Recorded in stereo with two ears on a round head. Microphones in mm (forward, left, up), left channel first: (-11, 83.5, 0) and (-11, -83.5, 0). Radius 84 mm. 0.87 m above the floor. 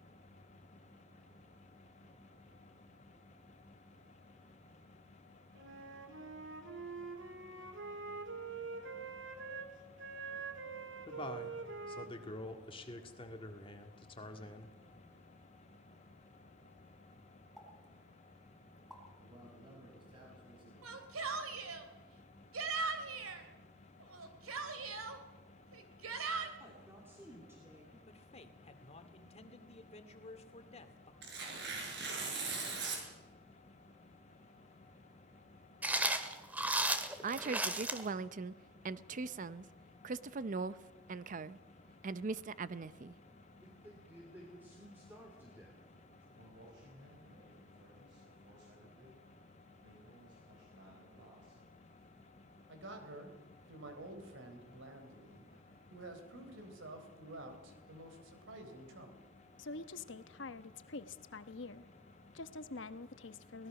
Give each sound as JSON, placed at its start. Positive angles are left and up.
{"t": 5.5, "sound": "a flute", "side_deg": -70, "distance_m": 2.5}
{"t": 11.1, "sound": "a man speaking", "side_deg": 25, "distance_m": 2.0}
{"t": 17.6, "sound": "a pop", "side_deg": 0, "distance_m": 4.0}
{"t": 19.2, "sound": "a man speaking", "side_deg": -25, "distance_m": 5.0}
{"t": 20.8, "sound": "a shout", "side_deg": -80, "distance_m": 3.0}
{"t": 26.6, "sound": "a woman speaking", "side_deg": -15, "distance_m": 3.0}
{"t": 28.1, "sound": "a man speaking", "side_deg": 35, "distance_m": 2.0}
{"t": 31.2, "sound": "tearing paper", "side_deg": -65, "distance_m": 6.0}
{"t": 35.8, "sound": "chewing", "side_deg": -10, "distance_m": 1.4}
{"t": 37.2, "sound": "a woman speaking", "side_deg": -45, "distance_m": 0.6}
{"t": 43.6, "sound": "a man speaking", "side_deg": -10, "distance_m": 3.5}
{"t": 46.4, "sound": "a man speaking", "side_deg": -60, "distance_m": 5.0}
{"t": 52.7, "sound": "a man speaking", "side_deg": -70, "distance_m": 3.5}
{"t": 59.6, "sound": "a woman speaking", "side_deg": 70, "distance_m": 1.0}